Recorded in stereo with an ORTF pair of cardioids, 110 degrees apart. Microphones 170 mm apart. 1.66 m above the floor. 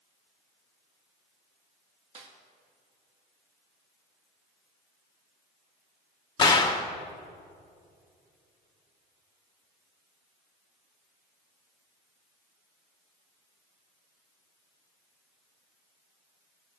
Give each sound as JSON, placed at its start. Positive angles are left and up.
{"t": 2.1, "sound": "a snare drum", "azimuth_deg": -35, "distance_m": 1.9}
{"t": 6.4, "sound": "a gunshot", "azimuth_deg": 25, "distance_m": 1.2}